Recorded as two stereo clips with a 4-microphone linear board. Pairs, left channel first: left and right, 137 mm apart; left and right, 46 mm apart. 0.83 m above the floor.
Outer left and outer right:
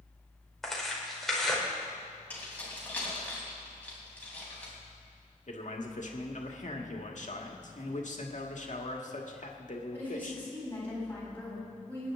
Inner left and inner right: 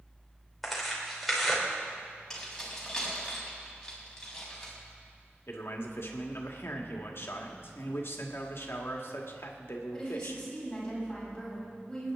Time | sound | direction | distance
0.6 | tearing paper | centre (ahead or behind) | 3 m
2.3 | keys jangling | 10° left (ahead or behind) | 4.5 m
5.5 | a man speaking | 65° left (ahead or behind) | 1.8 m
9.9 | a woman speaking | 15° left (ahead or behind) | 7 m